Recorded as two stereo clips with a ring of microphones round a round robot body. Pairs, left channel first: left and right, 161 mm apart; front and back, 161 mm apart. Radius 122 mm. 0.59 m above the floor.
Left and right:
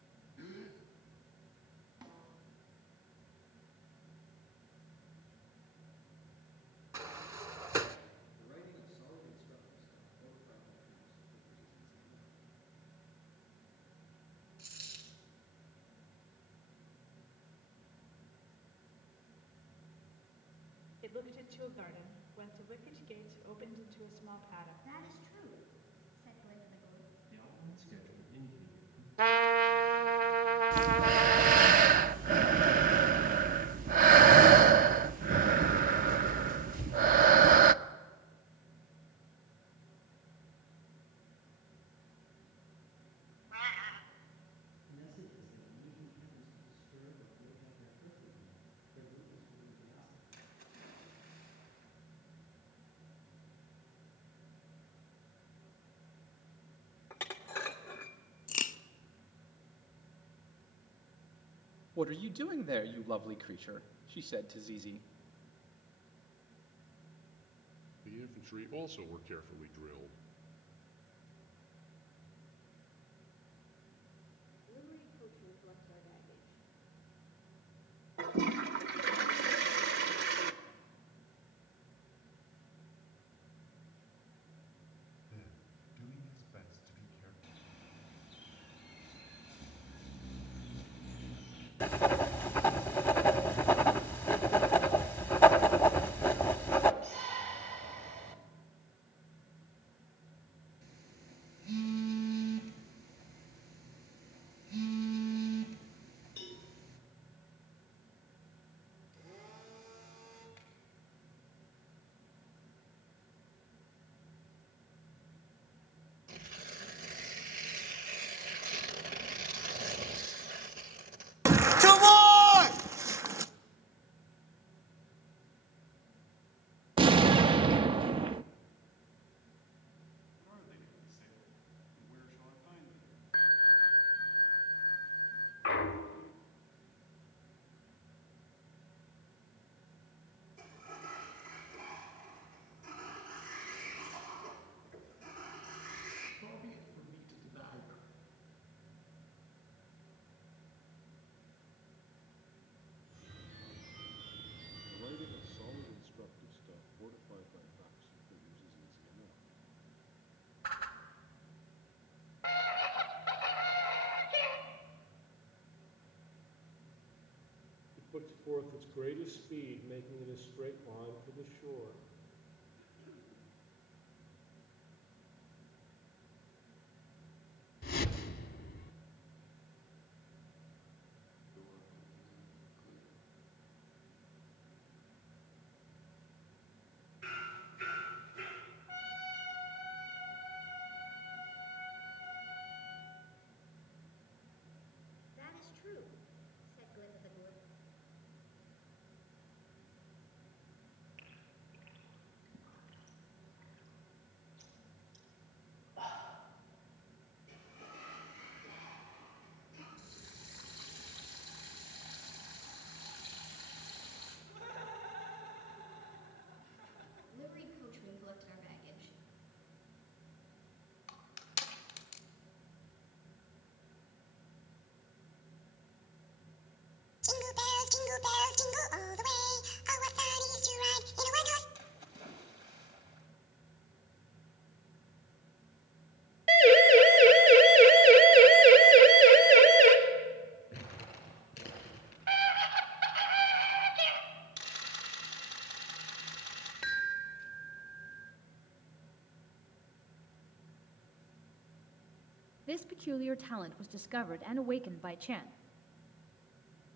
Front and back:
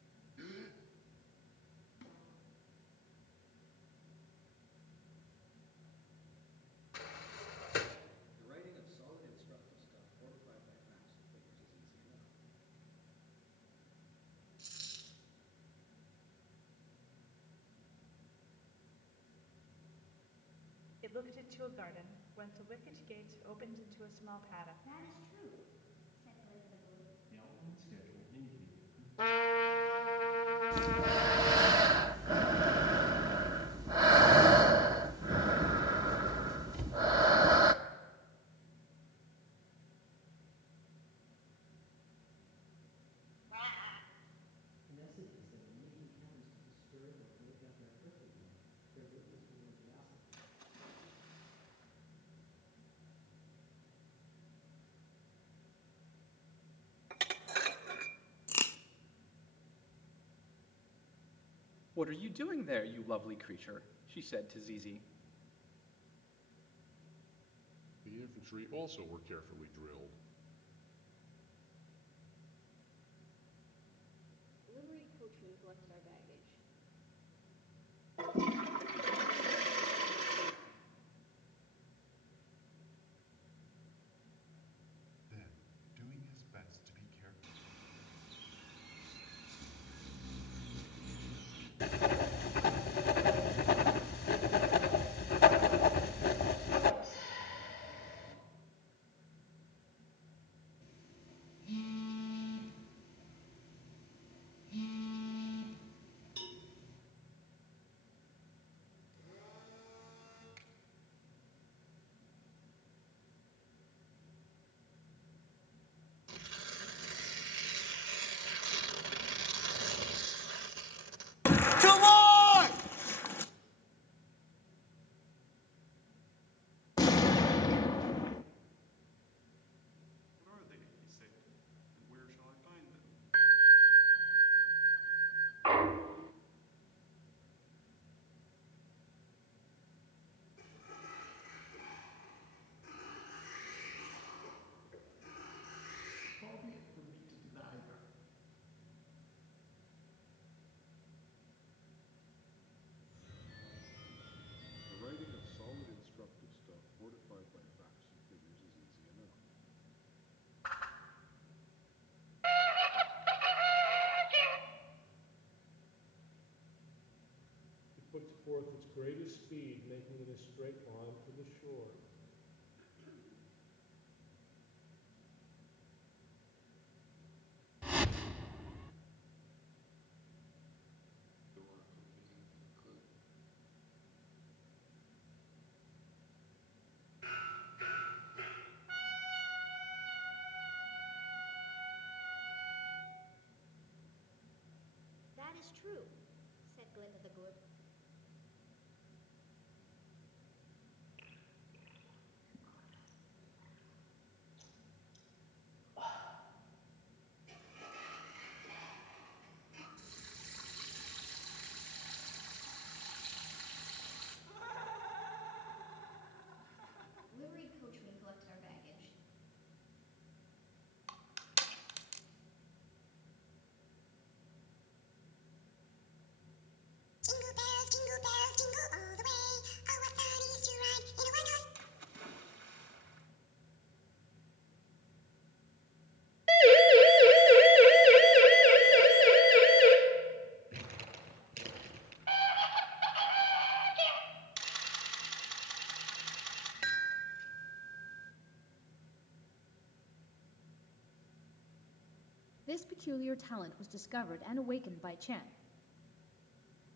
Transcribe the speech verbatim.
It looked into a garden, whence a wicket gate opened into a small paddock. That is true, said Elizabeth. The Alpine schedule indicated proof. Messages that warning parents to disturb or wake up their earthly home bear witness to what is lost of them. "What are you doing there, you lovely creature?" she said to Zizi. The infantry also were carefully drilled. Livery coachman collects our baggage. Then, doing his best to be careful. Far be it from me to deny her. The writing of solid instructive stuff fortified by facts and figures is easy enough. It puts forth its greatest speed, making it a straight line for the shore. That is true, said Glinda the Good. Liveried coachman collects our baggage. Jingle bells, jingle bells, jingle all the way. Oh, what fun it is to ride in a one-horse. This peculiar talent was discovered and awakened by Chen.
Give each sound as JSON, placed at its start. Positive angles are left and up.
{"t": 0.4, "sound": "a gasp", "azimuth_deg": -170, "distance_m": 2.5}
{"t": 2.0, "sound": "a snare drum", "azimuth_deg": -30, "distance_m": 3.5}
{"t": 6.9, "sound": "a sliding door", "azimuth_deg": -20, "distance_m": 1.1}
{"t": 8.4, "sound": "a man speaking", "azimuth_deg": -165, "distance_m": 9.5}
{"t": 14.6, "sound": "a dropped coin", "azimuth_deg": -140, "distance_m": 1.8}
{"t": 21.0, "sound": "a woman speaking", "azimuth_deg": -145, "distance_m": 2.5}
{"t": 24.8, "sound": "a woman speaking", "azimuth_deg": -70, "distance_m": 4.5}
{"t": 27.3, "sound": "a man speaking", "azimuth_deg": -95, "distance_m": 5.0}
{"t": 29.2, "sound": "a trumpet", "azimuth_deg": -65, "distance_m": 1.3}
{"t": 30.7, "sound": "breathing", "azimuth_deg": -115, "distance_m": 0.5}
{"t": 36.7, "sound": "a cupboard door", "azimuth_deg": 140, "distance_m": 1.0}
{"t": 43.5, "sound": "a cat meowing", "azimuth_deg": -115, "distance_m": 1.6}
{"t": 44.9, "sound": "a man speaking", "azimuth_deg": -125, "distance_m": 9.5}
{"t": 50.3, "sound": "a splash", "azimuth_deg": -130, "distance_m": 4.5}
{"t": 57.1, "sound": "dishes clattering", "azimuth_deg": 170, "distance_m": 0.9}
{"t": 58.5, "sound": "a crack", "azimuth_deg": 75, "distance_m": 0.7}
{"t": 62.0, "sound": "a man speaking", "azimuth_deg": -75, "distance_m": 1.1}
{"t": 68.0, "sound": "a man speaking", "azimuth_deg": -135, "distance_m": 1.2}
{"t": 74.7, "sound": "a woman speaking", "azimuth_deg": 160, "distance_m": 2.0}
{"t": 78.2, "sound": "a toilet flushing", "azimuth_deg": -120, "distance_m": 0.9}
{"t": 85.3, "sound": "a man speaking", "azimuth_deg": 170, "distance_m": 3.0}
{"t": 87.4, "sound": "a bird", "azimuth_deg": -175, "distance_m": 2.5}
{"t": 91.8, "sound": "writing", "azimuth_deg": 10, "distance_m": 1.0}
{"t": 97.0, "sound": "a shout", "azimuth_deg": -50, "distance_m": 3.5}
{"t": 100.8, "sound": "a phone buzzing", "azimuth_deg": -70, "distance_m": 4.5}
{"t": 106.4, "sound": "a cowbell", "azimuth_deg": 170, "distance_m": 3.0}
{"t": 109.1, "sound": "a blender", "azimuth_deg": -50, "distance_m": 7.0}
{"t": 110.6, "sound": "a finger snap", "azimuth_deg": 170, "distance_m": 4.0}
{"t": 116.3, "sound": "tearing paper", "azimuth_deg": -150, "distance_m": 0.6}
{"t": 121.5, "sound": "a shout", "azimuth_deg": -50, "distance_m": 0.7}
{"t": 127.0, "sound": "an explosion", "azimuth_deg": -50, "distance_m": 0.6}
{"t": 130.4, "sound": "a man speaking", "azimuth_deg": -175, "distance_m": 4.5}
{"t": 133.3, "sound": "a bell", "azimuth_deg": 150, "distance_m": 1.1}
{"t": 135.6, "sound": "a clunk", "azimuth_deg": 120, "distance_m": 0.7}
{"t": 140.6, "sound": "a sliding door", "azimuth_deg": -55, "distance_m": 5.5}
{"t": 146.4, "sound": "a man speaking", "azimuth_deg": -95, "distance_m": 5.5}
{"t": 153.1, "sound": "a phone ringing", "azimuth_deg": -50, "distance_m": 6.0}
{"t": 154.9, "sound": "a man speaking", "azimuth_deg": -85, "distance_m": 1.3}
{"t": 160.6, "sound": "a whoosh", "azimuth_deg": -85, "distance_m": 2.5}
{"t": 162.4, "sound": "a scream", "azimuth_deg": 165, "distance_m": 2.5}
{"t": 168.0, "sound": "a man speaking", "azimuth_deg": -45, "distance_m": 2.5}
{"t": 172.8, "sound": "throat clearing", "azimuth_deg": -155, "distance_m": 4.5}
{"t": 177.8, "sound": "a whoosh", "azimuth_deg": 100, "distance_m": 1.0}
{"t": 181.6, "sound": "a microwave", "azimuth_deg": 175, "distance_m": 3.5}
{"t": 187.2, "sound": "hammering", "azimuth_deg": -125, "distance_m": 8.5}
{"t": 188.9, "sound": "a trumpet", "azimuth_deg": -165, "distance_m": 3.5}
{"t": 195.4, "sound": "a woman speaking", "azimuth_deg": 130, "distance_m": 2.0}
{"t": 201.2, "sound": "a gasp", "azimuth_deg": -110, "distance_m": 8.0}
{"t": 207.5, "sound": "a sliding door", "azimuth_deg": -165, "distance_m": 8.0}
{"t": 210.0, "sound": "a running tap", "azimuth_deg": -160, "distance_m": 4.0}
{"t": 214.5, "sound": "laughter", "azimuth_deg": -145, "distance_m": 3.5}
{"t": 217.3, "sound": "a woman speaking", "azimuth_deg": -90, "distance_m": 6.5}
{"t": 221.1, "sound": "crushing", "azimuth_deg": 135, "distance_m": 1.6}
{"t": 227.2, "sound": "singing", "azimuth_deg": 0, "distance_m": 0.9}
{"t": 231.8, "sound": "a splash", "azimuth_deg": -160, "distance_m": 2.0}
{"t": 236.5, "sound": "a siren", "azimuth_deg": -135, "distance_m": 3.0}
{"t": 240.7, "sound": "crumpling", "azimuth_deg": 150, "distance_m": 8.0}
{"t": 242.3, "sound": "a scream", "azimuth_deg": -120, "distance_m": 3.5}
{"t": 244.6, "sound": "a camera shutter", "azimuth_deg": -160, "distance_m": 4.5}
{"t": 246.8, "sound": "a chime", "azimuth_deg": 180, "distance_m": 2.5}
{"t": 252.7, "sound": "a woman speaking", "azimuth_deg": -25, "distance_m": 0.9}